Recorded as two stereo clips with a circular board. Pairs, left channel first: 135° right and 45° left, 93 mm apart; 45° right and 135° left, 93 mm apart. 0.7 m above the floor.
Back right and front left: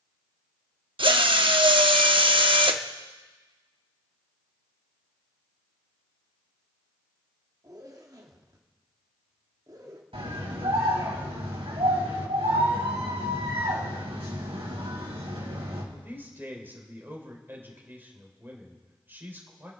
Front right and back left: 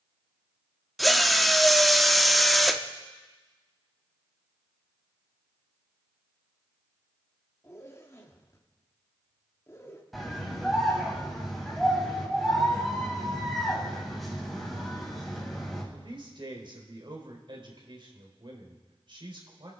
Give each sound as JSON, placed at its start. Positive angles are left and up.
{"t": 1.0, "sound": "a drill", "azimuth_deg": 45, "distance_m": 0.9}
{"t": 7.6, "sound": "a zipper", "azimuth_deg": 5, "distance_m": 1.7}
{"t": 10.1, "sound": "a scream", "azimuth_deg": 45, "distance_m": 5.5}
{"t": 15.9, "sound": "a man speaking", "azimuth_deg": 110, "distance_m": 3.5}